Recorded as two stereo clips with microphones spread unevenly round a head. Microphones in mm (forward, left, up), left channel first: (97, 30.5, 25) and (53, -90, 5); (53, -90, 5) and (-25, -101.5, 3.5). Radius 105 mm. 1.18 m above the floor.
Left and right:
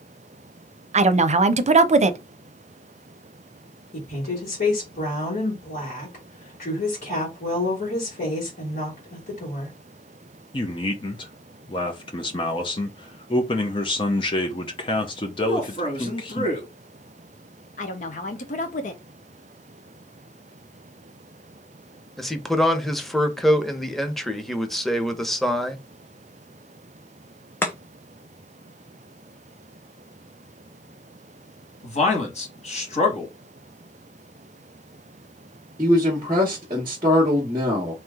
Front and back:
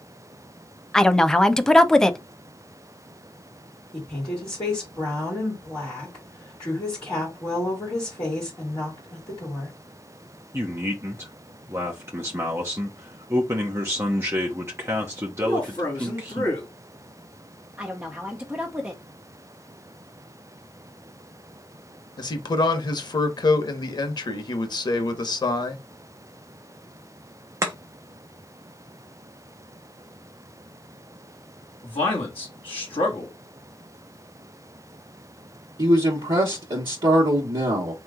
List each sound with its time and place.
0.9 s a woman speaking: 75° right, 0.7 m
3.9 s a woman speaking: 65° left, 2 m
10.5 s a man speaking: 130° left, 0.6 m
15.4 s a man speaking: 55° left, 2 m
17.8 s a woman speaking: 110° left, 0.6 m
22.2 s a man speaking: 20° right, 1.0 m
27.6 s chopping: 150° left, 0.6 m
31.8 s a man speaking: 35° left, 1.6 m
35.8 s a man speaking: straight behind, 0.9 m